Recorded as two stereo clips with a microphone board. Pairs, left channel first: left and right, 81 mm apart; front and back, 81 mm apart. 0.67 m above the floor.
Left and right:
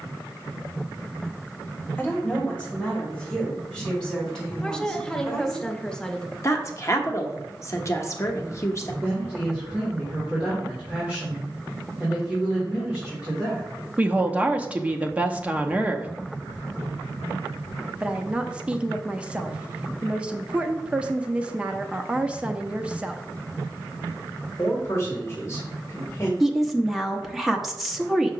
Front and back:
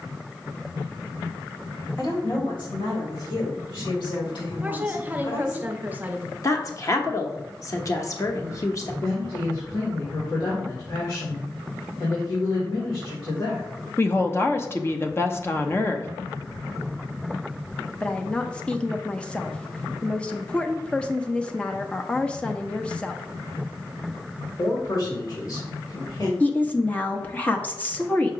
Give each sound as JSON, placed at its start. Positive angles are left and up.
{"t": 2.0, "sound": "a woman speaking", "azimuth_deg": 20, "distance_m": 3.5}
{"t": 4.6, "sound": "a woman speaking", "azimuth_deg": 155, "distance_m": 0.7}
{"t": 6.4, "sound": "a woman speaking", "azimuth_deg": 40, "distance_m": 1.0}
{"t": 9.0, "sound": "a woman speaking", "azimuth_deg": -15, "distance_m": 2.5}
{"t": 14.0, "sound": "a woman speaking", "azimuth_deg": -30, "distance_m": 0.7}
{"t": 18.0, "sound": "a woman speaking", "azimuth_deg": -45, "distance_m": 0.5}
{"t": 24.6, "sound": "a man speaking", "azimuth_deg": 35, "distance_m": 1.7}
{"t": 26.4, "sound": "a woman speaking", "azimuth_deg": -5, "distance_m": 0.7}